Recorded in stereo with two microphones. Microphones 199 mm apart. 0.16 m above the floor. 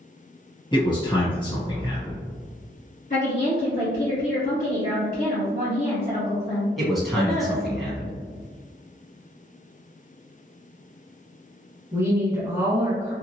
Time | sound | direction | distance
0.7 | a man speaking | 25° left (ahead or behind) | 1.2 m
3.1 | a woman speaking | 50° left (ahead or behind) | 1.6 m
6.8 | a man speaking | centre (ahead or behind) | 1.2 m
11.9 | a woman speaking | 10° right (ahead or behind) | 1.5 m